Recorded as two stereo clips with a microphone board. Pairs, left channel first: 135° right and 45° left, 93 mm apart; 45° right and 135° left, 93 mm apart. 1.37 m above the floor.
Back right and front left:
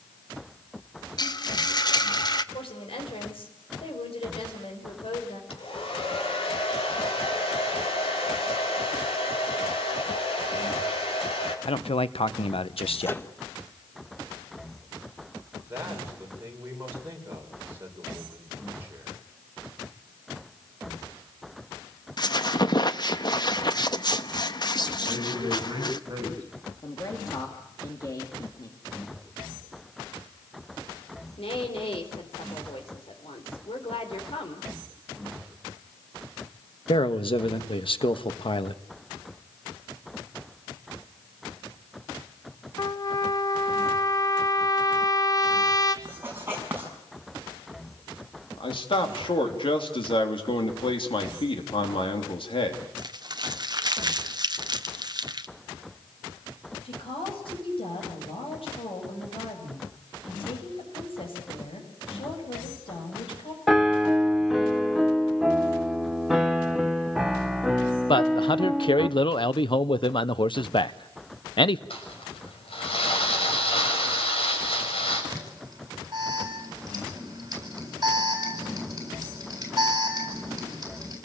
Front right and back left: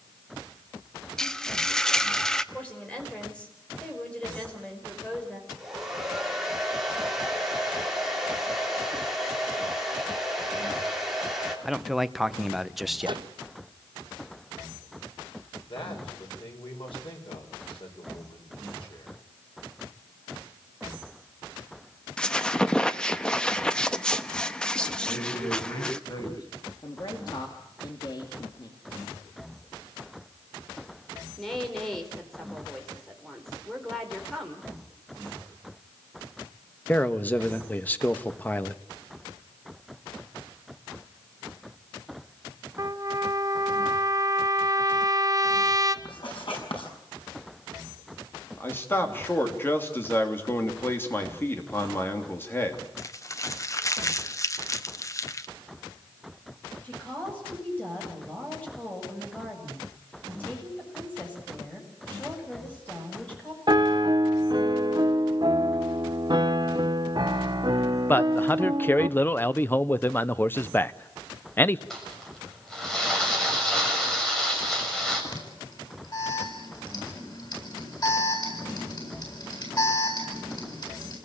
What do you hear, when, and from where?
1.2 s frying: 125° right, 0.7 m
2.5 s a woman speaking: 125° right, 5.5 m
5.5 s a hair dryer: 140° right, 3.5 m
11.7 s a man speaking: 140° right, 0.8 m
13.0 s a microwave: 160° left, 1.1 m
15.6 s a man speaking: 20° right, 6 m
22.2 s a squeak: 125° right, 0.9 m
25.1 s a man speaking: straight ahead, 9.5 m
26.8 s a woman speaking: 85° right, 3 m
31.4 s a woman speaking: 130° right, 4.5 m
36.9 s a man speaking: 115° right, 1.2 m
42.8 s a trumpet: straight behind, 1.0 m
46.0 s writing: 25° right, 6.5 m
48.6 s a man speaking: 110° right, 3 m
53.0 s crumpling: 10° left, 0.9 m
56.8 s a woman speaking: 120° right, 8.5 m
63.7 s a piano: 130° left, 1.3 m
68.1 s a man speaking: 110° right, 0.7 m
71.9 s crumpling: 130° right, 6 m
75.3 s an alarm: 10° right, 8 m